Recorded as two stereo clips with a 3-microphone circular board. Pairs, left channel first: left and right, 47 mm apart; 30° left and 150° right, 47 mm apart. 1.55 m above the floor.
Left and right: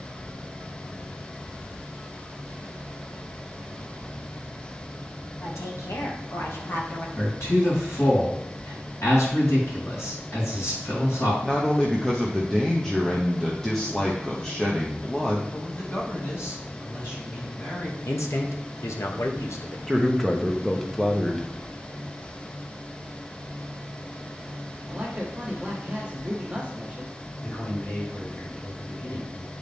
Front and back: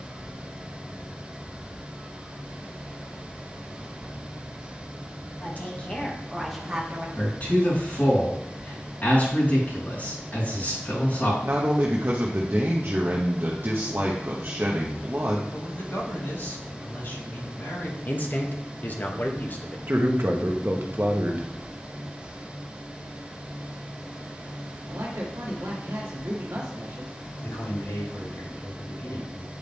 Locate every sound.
5.4 s a woman speaking: 80° left, 2 m; by 7.1 s 150° left, 1.5 m
7.2 s a man speaking: 85° left, 3.5 m
11.4 s a man speaking: 170° left, 0.8 m
15.5 s a man speaking: 65° left, 4 m
18.1 s a man speaking: 80° left, 1.1 m
19.9 s a man speaking: 175° left, 1.0 m
24.9 s a man speaking: 150° right, 1.3 m
27.4 s a man speaking: 40° left, 3.5 m